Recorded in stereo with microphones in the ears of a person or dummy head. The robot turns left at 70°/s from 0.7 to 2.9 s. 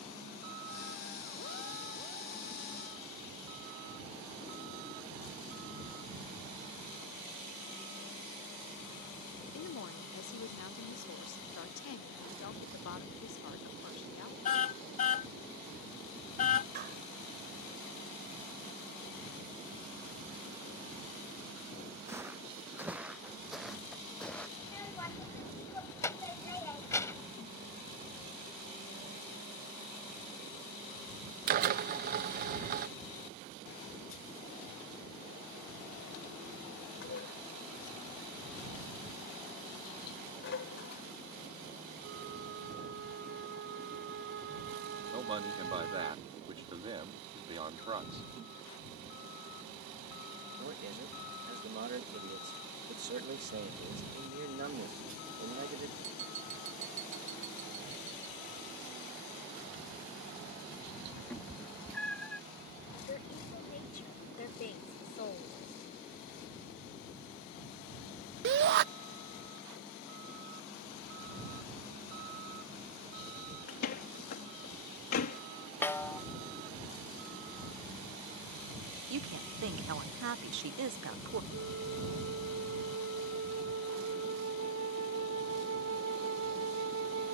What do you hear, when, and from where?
9.5 s a woman speaking: 85° left
14.4 s a car horn: 45° left (ahead or behind)
16.8 s a clap: 60° right (ahead or behind)
22.1 s footsteps: 15° right (ahead or behind); by 24.5 s 5° left (ahead or behind)
24.6 s a child speaking: 15° left (ahead or behind)
31.5 s a drill: 45° right (ahead or behind)
37.0 s dishes clattering: 65° left (ahead or behind)
42.0 s a flute: 65° right (ahead or behind)
45.1 s a man speaking: 30° right (ahead or behind)
50.6 s a man speaking: 60° right (ahead or behind)
56.0 s tapping: 40° right (ahead or behind)
61.3 s a cat meowing: 5° left (ahead or behind)
63.1 s a woman speaking: 45° left (ahead or behind)
68.4 s a shout: 55° right (ahead or behind)
73.7 s a door slam: 50° left (ahead or behind)
75.8 s a snare drum: 10° left (ahead or behind)
79.1 s a woman speaking: 75° right (ahead or behind)
81.5 s a flute: 75° right (ahead or behind)